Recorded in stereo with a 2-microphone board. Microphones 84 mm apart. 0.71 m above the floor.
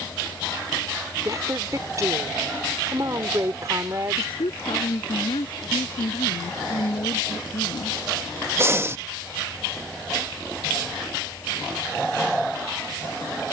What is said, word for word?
Get the victory. Come on, brave comrades. The Street Fighting do not reconvene on Mode fifteen.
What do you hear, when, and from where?
1.2 s a woman speaking: 40° right (ahead or behind)
4.2 s a woman speaking: 85° left
8.6 s breathing: 30° right (ahead or behind)